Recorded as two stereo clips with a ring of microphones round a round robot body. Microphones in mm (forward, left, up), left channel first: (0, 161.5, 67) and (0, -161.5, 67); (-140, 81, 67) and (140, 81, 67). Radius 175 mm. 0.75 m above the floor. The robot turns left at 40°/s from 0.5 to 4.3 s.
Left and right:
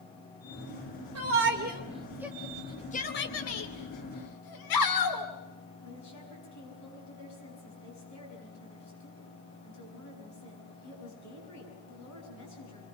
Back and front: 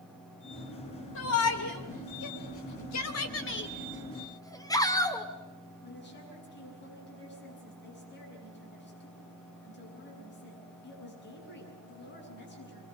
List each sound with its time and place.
1.1 s a shout: 130° right, 2.5 m; by 5.2 s 100° left, 2.5 m
5.8 s a woman speaking: 130° left, 9 m